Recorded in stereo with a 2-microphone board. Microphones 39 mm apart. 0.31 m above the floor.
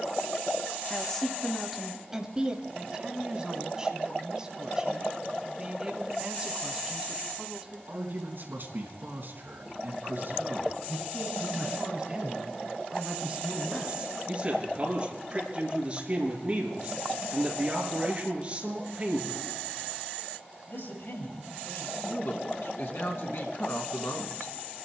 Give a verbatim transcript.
I'll seek them out and, and be at them. Ten years old, she had the misfortune of being able to answer questions which puzzled her. Arguments must be fostered and preserved. You can't read my father's handwriting. I'd like you to see that. He said the colors were pricked into the skin with needles, and that the operation was somewhat painful. His opinion. The book is now to be cut off the bones.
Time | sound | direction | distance
0.9 | a woman speaking | 20° left (ahead or behind) | 1.8 m
2.7 | a woman speaking | 15° right (ahead or behind) | 2 m
7.9 | a man speaking | 55° right (ahead or behind) | 3 m
10.9 | a man speaking | 15° right (ahead or behind) | 7 m
14.3 | a man speaking | 25° right (ahead or behind) | 4.5 m
20.7 | a woman speaking | 70° left (ahead or behind) | 6 m
22.1 | a man speaking | 70° left (ahead or behind) | 2.5 m